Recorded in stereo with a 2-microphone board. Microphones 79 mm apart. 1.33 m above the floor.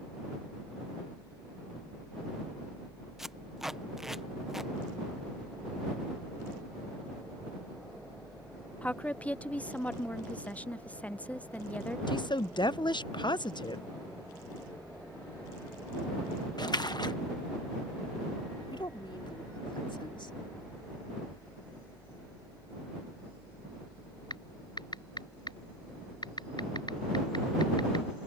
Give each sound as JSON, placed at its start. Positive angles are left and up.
{"t": 3.2, "sound": "tape being pulled", "side_deg": -5}
{"t": 8.8, "sound": "a woman speaking", "side_deg": 15}
{"t": 12.1, "sound": "a woman speaking", "side_deg": 70}
{"t": 16.6, "sound": "a splash", "side_deg": 60}
{"t": 18.7, "sound": "a woman speaking", "side_deg": 85}
{"t": 24.3, "sound": "typing on a keyboard", "side_deg": 65}